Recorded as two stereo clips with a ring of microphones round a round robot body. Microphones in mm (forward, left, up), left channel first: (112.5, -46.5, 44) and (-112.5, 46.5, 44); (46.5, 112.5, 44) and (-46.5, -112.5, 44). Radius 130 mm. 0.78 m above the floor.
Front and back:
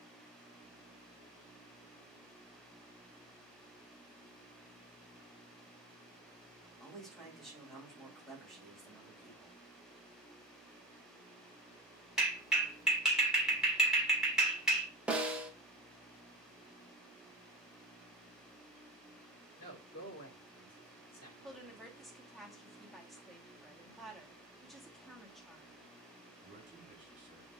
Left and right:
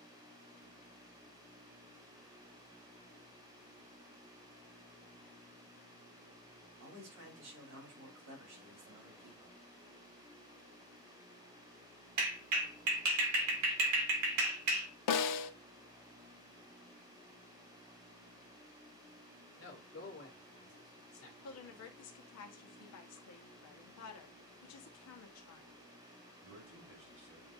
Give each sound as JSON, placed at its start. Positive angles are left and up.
{"t": 6.8, "sound": "a man speaking", "azimuth_deg": -110, "distance_m": 2.5}
{"t": 12.2, "sound": "a clap", "azimuth_deg": -115, "distance_m": 2.5}
{"t": 15.1, "sound": "a snare drum", "azimuth_deg": 70, "distance_m": 0.6}
{"t": 19.6, "sound": "a man speaking", "azimuth_deg": 25, "distance_m": 1.7}
{"t": 21.4, "sound": "a woman speaking", "azimuth_deg": 65, "distance_m": 1.2}
{"t": 26.4, "sound": "a man speaking", "azimuth_deg": -145, "distance_m": 4.5}